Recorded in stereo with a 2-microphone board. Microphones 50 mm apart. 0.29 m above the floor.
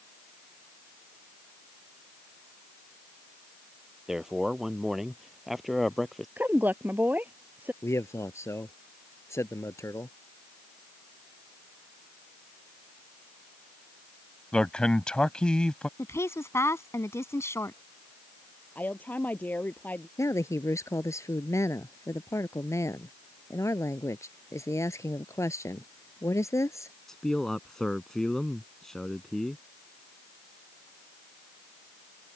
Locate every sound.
4.1 s a man speaking: 10° right (ahead or behind); by 6.3 s centre (ahead or behind)
6.4 s a woman speaking: 35° right (ahead or behind)
7.8 s a man speaking: 65° left (ahead or behind)
14.5 s a man speaking: 20° left (ahead or behind)
16.0 s a woman speaking: 65° left (ahead or behind)
18.8 s a woman speaking: 35° left (ahead or behind)
20.2 s a woman speaking: 75° left (ahead or behind)
27.1 s a man speaking: 5° left (ahead or behind)